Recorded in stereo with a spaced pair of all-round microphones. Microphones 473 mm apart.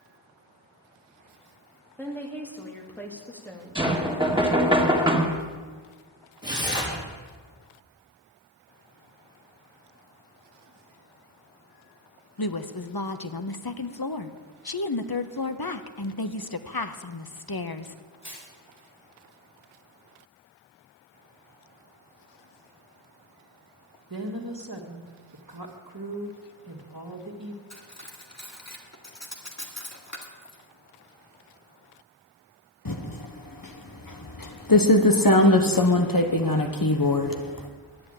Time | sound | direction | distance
2.0 | a woman speaking | 5° left (ahead or behind) | 2 m
3.8 | knocking | 10° right (ahead or behind) | 1.5 m
6.4 | tearing paper | 10° right (ahead or behind) | 3.5 m
12.4 | a woman speaking | 55° left (ahead or behind) | 0.9 m
18.2 | crushing | 35° left (ahead or behind) | 6.5 m
24.1 | a woman speaking | 50° right (ahead or behind) | 1.8 m
27.7 | cutlery clinking | 35° left (ahead or behind) | 1.8 m
32.9 | typing on a keyboard | 50° left (ahead or behind) | 1.1 m